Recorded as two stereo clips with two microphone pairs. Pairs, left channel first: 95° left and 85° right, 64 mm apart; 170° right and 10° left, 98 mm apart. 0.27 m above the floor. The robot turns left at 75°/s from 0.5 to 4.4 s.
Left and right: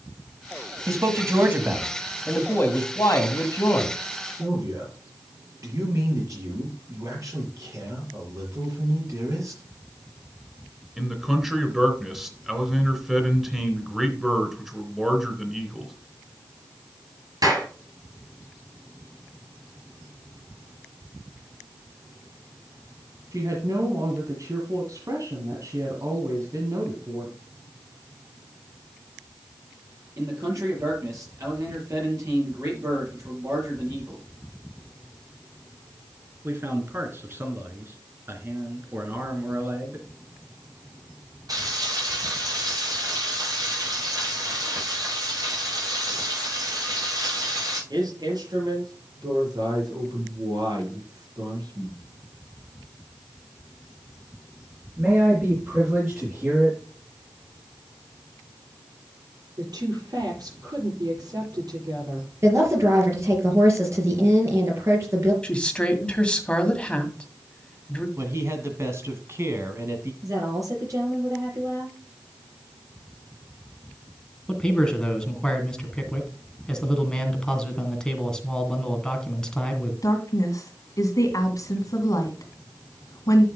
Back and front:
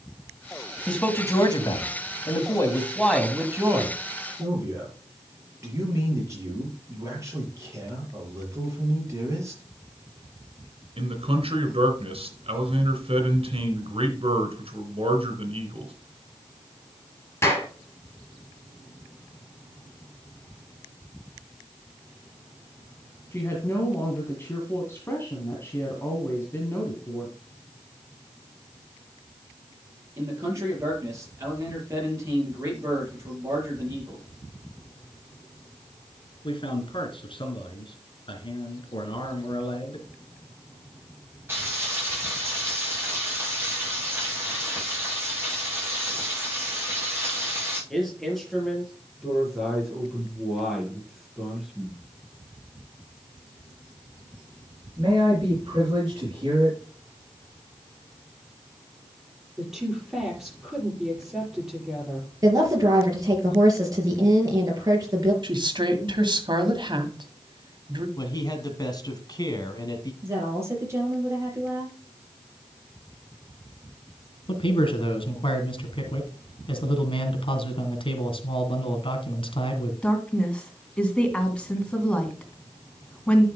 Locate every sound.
0.9 s a man speaking: 90° right, 2 m; by 3.9 s 40° left, 2 m
4.4 s a man speaking: 45° right, 6.5 m; by 9.6 s 50° right, 6.5 m
11.0 s a man speaking: 5° right, 3 m
17.4 s a clap: 105° right, 5.5 m
23.3 s a woman speaking: 105° right, 2 m
30.2 s a man speaking: 50° right, 6 m
36.4 s a man speaking: 135° right, 3 m
41.5 s frying: 60° right, 7 m
47.9 s a man speaking: 80° right, 5.5 m
49.2 s a man speaking: 75° right, 6 m
55.0 s a man speaking: 35° right, 5 m
59.6 s a woman speaking: 70° right, 7.5 m
62.4 s a woman speaking: 40° right, 4.5 m
65.4 s a woman speaking: 25° left, 1.9 m
68.2 s a man speaking: 125° right, 2.5 m
70.2 s a woman speaking: 50° right, 6.5 m
74.5 s a man speaking: 175° left, 2 m
80.0 s a woman speaking: 110° left, 2.5 m